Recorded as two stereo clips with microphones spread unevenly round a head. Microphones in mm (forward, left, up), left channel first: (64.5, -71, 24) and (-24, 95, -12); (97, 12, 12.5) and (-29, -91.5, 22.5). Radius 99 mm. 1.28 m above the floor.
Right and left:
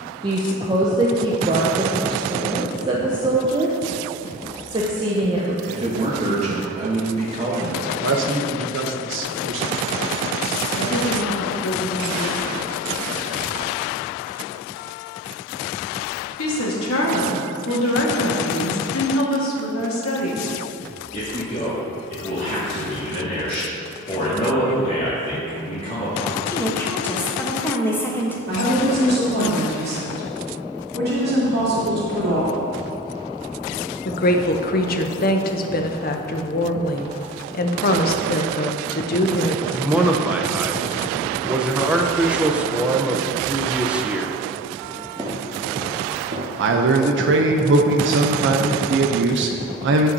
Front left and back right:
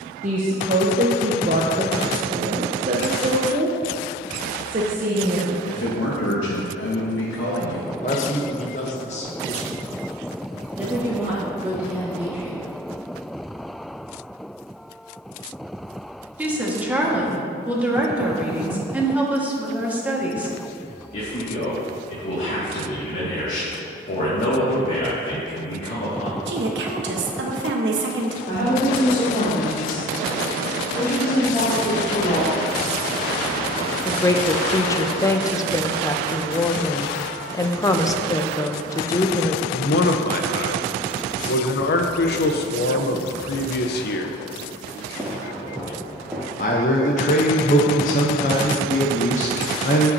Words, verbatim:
Do you suppose that he brought the complaint? Said the soldier, succeeding in. If it weren't urgent, I wouldn't be calling. Last week he does this. I think he's not He says Charles will direct our meetings and help us with our studies. If we go, it will have to be in an airship, or in no other way, I think, can we come along. Hey, Countess, our family second. How does Mister Collins? What is impossible to walk? The grateful creature thanked his benefactor warmly and promised Bertha to do him. Mortified was an artificial swarm of the previous year. I learned the trading book and sometimes be of use. I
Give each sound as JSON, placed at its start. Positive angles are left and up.
{"t": 0.2, "sound": "a woman speaking", "azimuth_deg": 175, "distance_m": 0.8}
{"t": 5.7, "sound": "a man speaking", "azimuth_deg": 60, "distance_m": 1.2}
{"t": 8.0, "sound": "a man speaking", "azimuth_deg": 100, "distance_m": 0.9}
{"t": 10.8, "sound": "a woman speaking", "azimuth_deg": -60, "distance_m": 1.4}
{"t": 16.4, "sound": "a woman speaking", "azimuth_deg": -60, "distance_m": 1.7}
{"t": 21.1, "sound": "a man speaking", "azimuth_deg": 0, "distance_m": 2.0}
{"t": 26.5, "sound": "a woman speaking", "azimuth_deg": -140, "distance_m": 1.1}
{"t": 28.5, "sound": "a woman speaking", "azimuth_deg": 95, "distance_m": 2.5}
{"t": 34.0, "sound": "a woman speaking", "azimuth_deg": -25, "distance_m": 0.8}
{"t": 39.7, "sound": "a man speaking", "azimuth_deg": 40, "distance_m": 0.8}
{"t": 45.2, "sound": "footsteps", "azimuth_deg": -170, "distance_m": 1.4}
{"t": 46.6, "sound": "a man speaking", "azimuth_deg": 95, "distance_m": 0.7}